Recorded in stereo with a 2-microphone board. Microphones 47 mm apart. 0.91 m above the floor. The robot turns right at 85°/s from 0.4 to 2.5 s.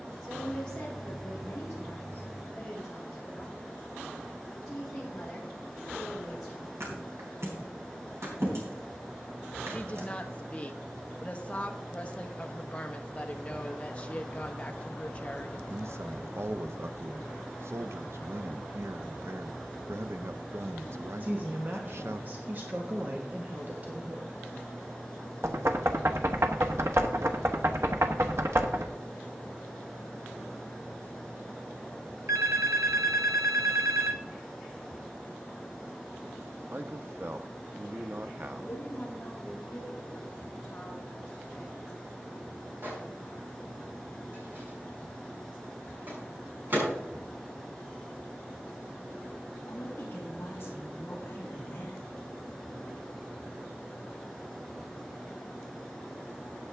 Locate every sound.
0.2 s a woman speaking: 5° right, 6 m; by 6.7 s 175° left, 6 m
6.8 s a thud: 65° right (ahead or behind), 3.5 m
9.7 s a woman speaking: 25° left (ahead or behind), 1.0 m
15.7 s a man speaking: 65° right (ahead or behind), 0.8 m
21.2 s a woman speaking: 40° right (ahead or behind), 1.4 m
25.4 s knocking: 70° right (ahead or behind), 1.0 m
32.3 s a phone ringing: 75° right (ahead or behind), 1.0 m
36.7 s a man speaking: 45° right (ahead or behind), 0.9 m
38.5 s a woman speaking: 15° left (ahead or behind), 6 m
42.8 s a microwave: 45° right (ahead or behind), 6.5 m
49.7 s a woman speaking: 50° left (ahead or behind), 5.5 m